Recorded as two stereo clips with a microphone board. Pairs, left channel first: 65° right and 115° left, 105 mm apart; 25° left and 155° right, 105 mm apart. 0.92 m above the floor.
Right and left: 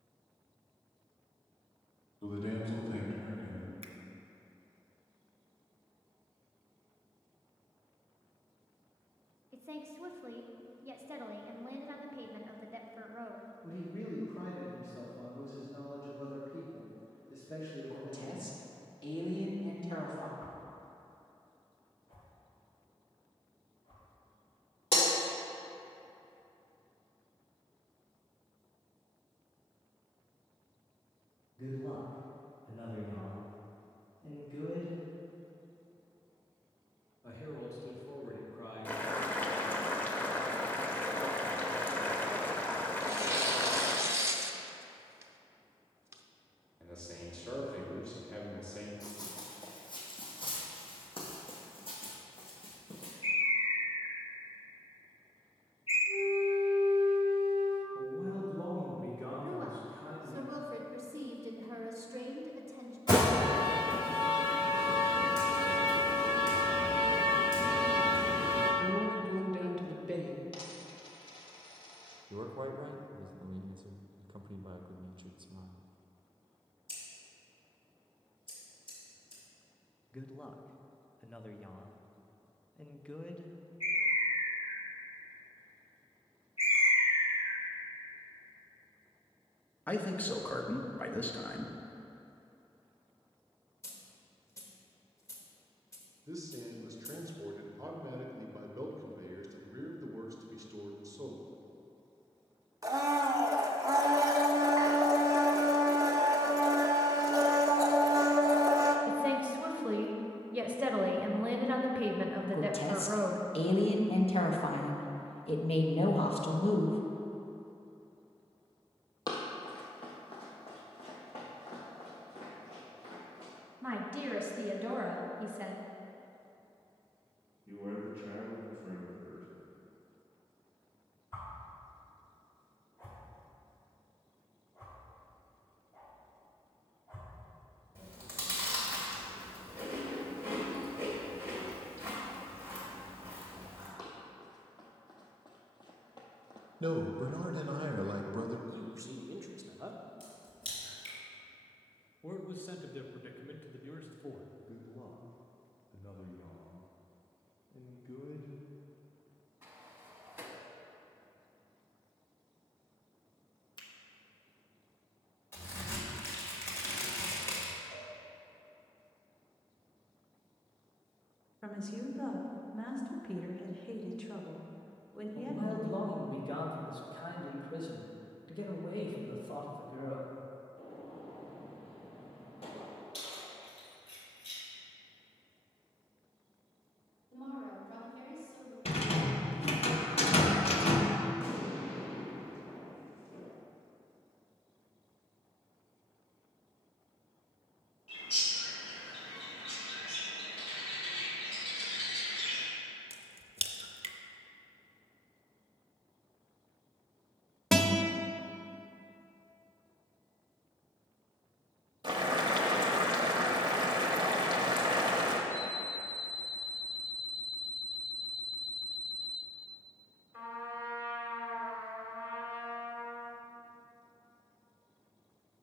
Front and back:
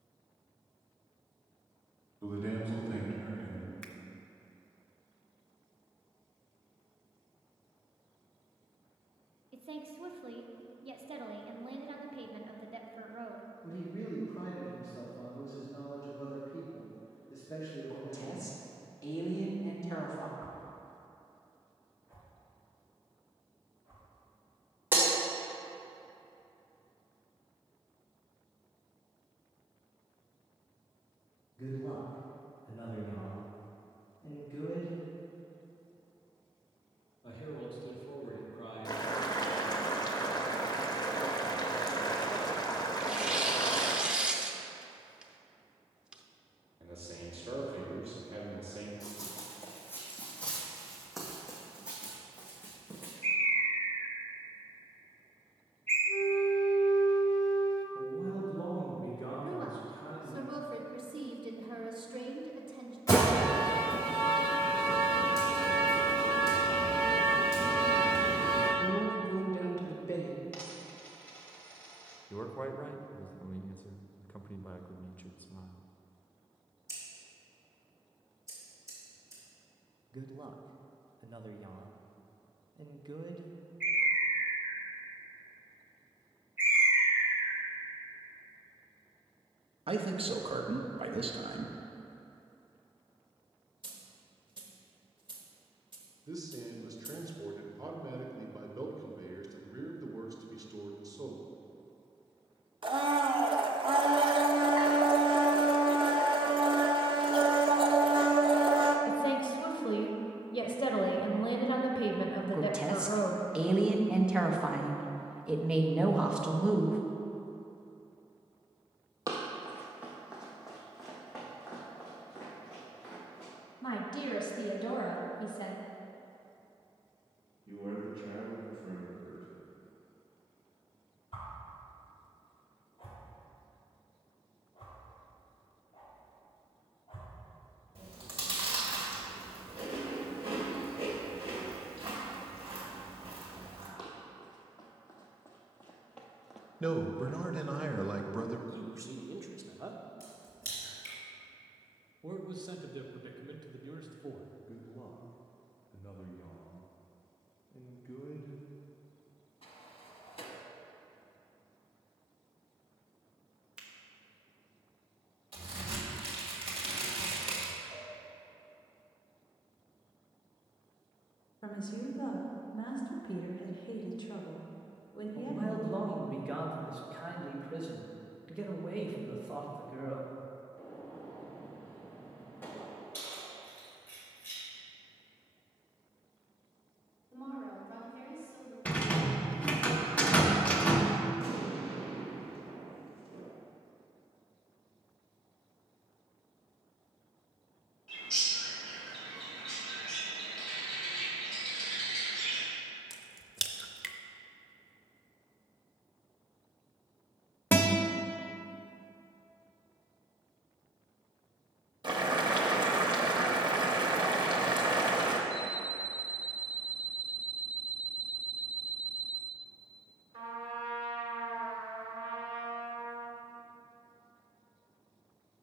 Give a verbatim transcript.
So the damsel thanked her, and it sank swiftly, yet steadily, and landed on the pavement of the Deptford Road. What he really prided himself on was his knowledge of other people, especially grotesque, alien, and terrifying. Good luck, another yawn, and good. A herald stood forward and cried, and the same star figures having the same. Quite right. I mean, it's accompanied by a good-natured smile. Good luck, another yawn, and good. I think so, Carton, by this time. This sand was transported automatically by belt conveyors to the rear of the works to be stored and sold. Grotesque, alien, and terrifying. It made no hostile move. My dearest Theodora, he said. You are the child of Frankfurt. No, Bernard and I are like brother. You seem interested, huh? Word was sent of their predicament to the nearest fort. Good luck. Another yawn. And good. From his youth up, Master Peter had hated trouble. When he had a wild longing to be gone from this kindly prison, to get away from the thought of the girl. Tomorrow, from very silver.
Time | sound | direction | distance
2.2 | a man speaking | 95° right | 1.7 m
3.8 | a finger snap | 105° left | 0.5 m
9.5 | a woman speaking | straight behind | 0.7 m
13.6 | a man speaking | 20° right | 1.1 m
17.9 | a woman speaking | 35° right | 1.7 m
20.4 | a whoosh | 95° right | 2 m
24.9 | breaking glass | 85° right | 1.6 m
31.6 | a man speaking | 35° right | 2.5 m
37.2 | a man speaking | 10° right | 1.6 m
38.9 | boiling | straight ahead | 0.7 m
43.0 | tearing paper | 130° left | 0.5 m
46.8 | a man speaking | 145° right | 1.6 m
49.0 | running footsteps | 25° right | 1.6 m
53.2 | a bird | 45° right | 1.8 m
56.1 | a flute | 105° left | 0.7 m
58.0 | a man speaking | straight ahead | 1.2 m
59.4 | a woman speaking | 170° left | 0.8 m
63.1 | an alarm | 30° right | 2.5 m
68.8 | a woman speaking | 40° left | 0.9 m
70.5 | a dropped coin | 50° right | 1.1 m
72.3 | a man speaking | 95° left | 0.5 m
76.9 | scissors | 100° right | 2 m
80.1 | a man speaking | 140° right | 0.5 m
83.8 | a bird | 85° right | 2.5 m
89.9 | a man speaking | 140° right | 0.7 m
93.8 | a dropped coin | 125° right | 1.1 m
96.3 | a man speaking | 160° left | 0.9 m
102.8 | a blender | 170° left | 0.6 m
109.1 | a woman speaking | 40° left | 0.8 m
112.5 | a woman speaking | 75° right | 0.8 m
119.3 | running footsteps | 105° right | 1.6 m
123.8 | a woman speaking | 45° left | 1.1 m
127.7 | a man speaking | 175° right | 1.2 m
131.3 | a whoosh | 5° right | 2.5 m
137.9 | chewing | straight behind | 1.6 m
144.0 | running footsteps | 20° right | 2 m
146.8 | a man speaking | 125° left | 0.7 m
148.7 | a man speaking | 160° left | 0.7 m
150.2 | a crack | 100° right | 2.5 m
152.2 | a man speaking | 130° right | 0.7 m
154.7 | a man speaking | 30° right | 0.6 m
159.6 | a sliding door | 40° left | 0.9 m
163.8 | a finger snap | 80° right | 1.0 m
165.5 | a crack | 130° right | 1.6 m
167.9 | a cowbell | 75° right | 1.2 m
171.6 | a woman speaking | 15° left | 1.0 m
175.3 | a man speaking | 80° right | 1.2 m
180.8 | a gunshot | 50° right | 1.2 m
183.1 | keys jangling | 45° right | 2.5 m
187.3 | a woman speaking | 90° right | 2.5 m
188.8 | a rattle | 55° right | 0.7 m
191.4 | an explosion | 135° right | 1.4 m
198.1 | a bird | 60° right | 2.5 m
203.1 | a crack | 115° left | 0.5 m
207.7 | a guitar | 10° left | 0.6 m
212.0 | boiling | 155° left | 0.9 m
215.5 | an alarm clock | 5° left | 2 m
220.3 | a trumpet | 175° right | 1.5 m